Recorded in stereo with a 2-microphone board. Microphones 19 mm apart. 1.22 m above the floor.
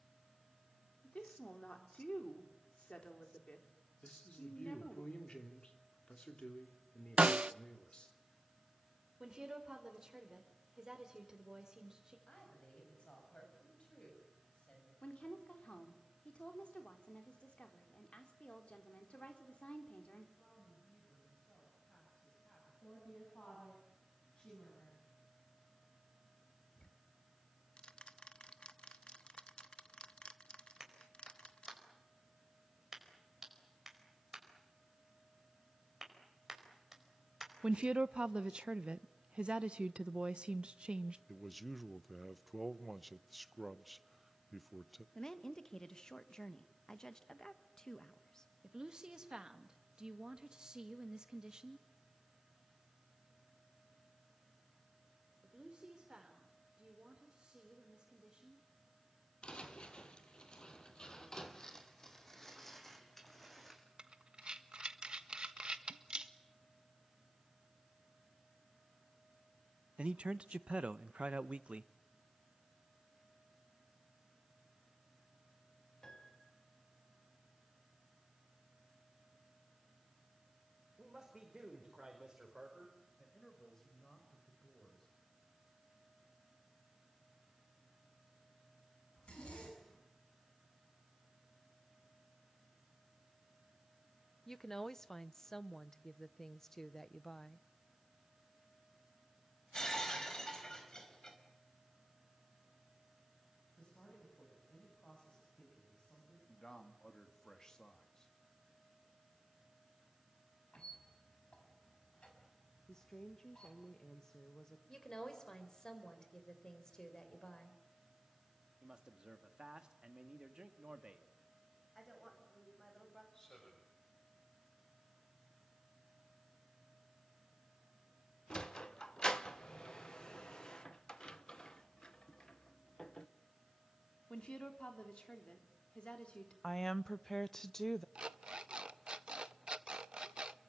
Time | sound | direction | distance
1.0 | a woman speaking | 65° left (ahead or behind) | 4 m
4.0 | a man speaking | 55° left (ahead or behind) | 3 m
7.2 | a snare drum | 85° right | 0.7 m
9.2 | a woman speaking | 30° right (ahead or behind) | 4.5 m
12.3 | a woman speaking | 65° left (ahead or behind) | 8 m
15.0 | a woman speaking | 85° left | 4 m
20.4 | a woman speaking | 45° left (ahead or behind) | 9 m
22.8 | a woman speaking | 75° left (ahead or behind) | 10 m
26.8 | ticking | 65° left (ahead or behind) | 1.0 m
30.8 | a clap | 15° right (ahead or behind) | 5 m
37.6 | a woman speaking | 60° right (ahead or behind) | 0.6 m
41.3 | a man speaking | centre (ahead or behind) | 1.0 m
45.1 | a woman speaking | 30° left (ahead or behind) | 1.2 m
48.6 | a woman speaking | 40° right (ahead or behind) | 2 m
55.4 | a woman speaking | 35° right (ahead or behind) | 4 m
59.4 | footsteps | 60° left (ahead or behind) | 2 m
64.0 | breathing | 50° right (ahead or behind) | 1.4 m
70.0 | a man speaking | 75° right (ahead or behind) | 0.7 m
76.0 | a piano | 35° left (ahead or behind) | 4.5 m
81.0 | a man speaking | 20° right (ahead or behind) | 5 m
83.2 | a man speaking | 25° left (ahead or behind) | 4.5 m
89.2 | a zipper | 85° left | 7.5 m
94.5 | a woman speaking | 20° left (ahead or behind) | 0.7 m
99.7 | breaking glass | 35° left (ahead or behind) | 4 m
103.8 | a man speaking | 65° left (ahead or behind) | 9 m
106.5 | a man speaking | 30° left (ahead or behind) | 3 m
110.7 | a squeak | 70° left (ahead or behind) | 5.5 m
112.9 | a woman speaking | 30° left (ahead or behind) | 1.5 m
114.9 | a woman speaking | 35° left (ahead or behind) | 4 m
118.8 | a man speaking | 45° right (ahead or behind) | 2.0 m
122.0 | a woman speaking | 5° left (ahead or behind) | 8.5 m
123.3 | a man speaking | 40° left (ahead or behind) | 6.5 m
128.5 | a sliding door | 45° left (ahead or behind) | 0.9 m
134.3 | a woman speaking | 60° left (ahead or behind) | 3.5 m
136.6 | a woman speaking | 20° left (ahead or behind) | 0.6 m
138.2 | an alarm clock | 55° right (ahead or behind) | 0.7 m